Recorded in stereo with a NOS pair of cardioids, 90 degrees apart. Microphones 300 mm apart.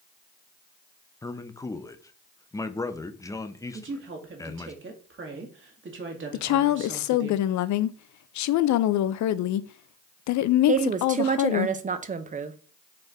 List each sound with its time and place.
1.2 s a man speaking: 10° left, 0.6 m
3.7 s a woman speaking: 40° right, 1.7 m
6.3 s a woman speaking: 65° left, 0.5 m
10.7 s a woman speaking: 25° right, 0.6 m